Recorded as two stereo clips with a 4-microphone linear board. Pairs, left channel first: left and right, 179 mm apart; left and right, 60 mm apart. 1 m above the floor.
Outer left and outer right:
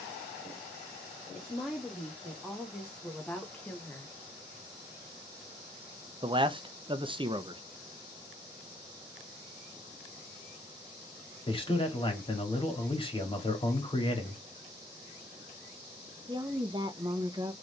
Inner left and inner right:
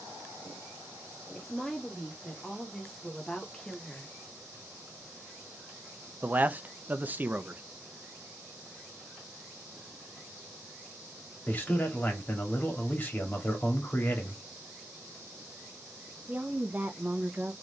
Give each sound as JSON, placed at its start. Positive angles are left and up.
{"t": 1.4, "sound": "a woman speaking", "side_deg": 0, "distance_m": 2.0}
{"t": 6.2, "sound": "a man speaking", "side_deg": -30, "distance_m": 0.5}
{"t": 11.5, "sound": "a man speaking", "side_deg": 30, "distance_m": 1.8}
{"t": 16.3, "sound": "a woman speaking", "side_deg": -25, "distance_m": 0.8}